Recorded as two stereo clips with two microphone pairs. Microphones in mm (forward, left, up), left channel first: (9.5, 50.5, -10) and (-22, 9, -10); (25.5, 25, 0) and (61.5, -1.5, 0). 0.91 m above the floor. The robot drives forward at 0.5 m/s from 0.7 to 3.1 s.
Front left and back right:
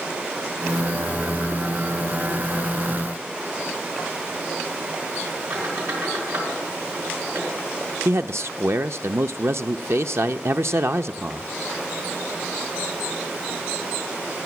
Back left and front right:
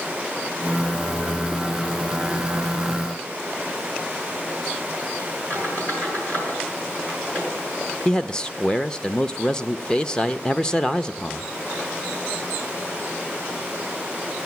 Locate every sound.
5.5 s a squeak: 160° right, 5.5 m
8.1 s a man speaking: 140° right, 0.5 m